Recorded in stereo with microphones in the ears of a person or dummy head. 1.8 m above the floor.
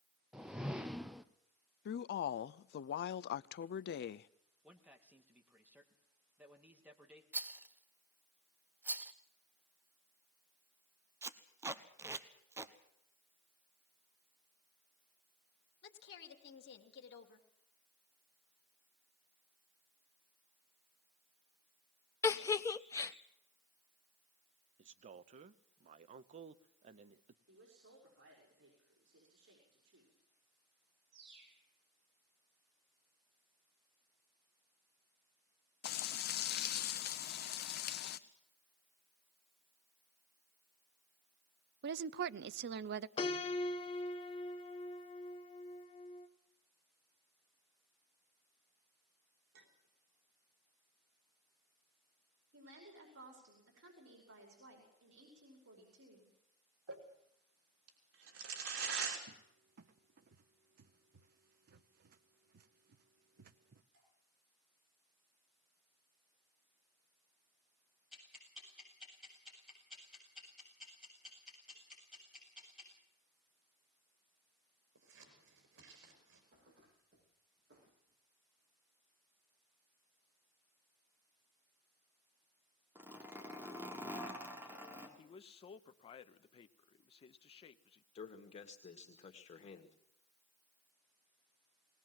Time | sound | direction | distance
0.3 | a whoosh | 5° right (ahead or behind) | 0.8 m
1.9 | a woman speaking | 65° left (ahead or behind) | 0.6 m
4.6 | a man speaking | 10° right (ahead or behind) | 2 m
7.3 | a rattle | 10° right (ahead or behind) | 1.0 m
11.2 | tape being pulled | 15° right (ahead or behind) | 1.0 m
15.8 | a woman speaking | 65° left (ahead or behind) | 2.5 m
22.2 | a giggle | 20° left (ahead or behind) | 0.6 m
24.8 | a man speaking | 45° right (ahead or behind) | 0.7 m
27.5 | a man speaking | 80° right | 6 m
31.1 | a bird | 70° right (ahead or behind) | 6 m
35.8 | frying | 60° left (ahead or behind) | 0.8 m
41.8 | a woman speaking | 60° right (ahead or behind) | 0.6 m
43.2 | a piano | 35° left (ahead or behind) | 1.1 m
49.5 | a clink | 75° right (ahead or behind) | 3.5 m
52.5 | a woman speaking | 85° right | 5.5 m
56.9 | crumpling | 80° right | 3 m
59.3 | a cupboard door | 60° right (ahead or behind) | 0.8 m
63.9 | dripping | 75° right (ahead or behind) | 9 m
68.1 | ticking | 5° right (ahead or behind) | 8 m
75.0 | scissors | 70° right (ahead or behind) | 5 m
76.5 | a thud | 60° right (ahead or behind) | 8.5 m
83.0 | a zipper | 10° right (ahead or behind) | 4 m
85.2 | a man speaking | 35° left (ahead or behind) | 0.8 m
88.2 | a man speaking | 40° left (ahead or behind) | 1.8 m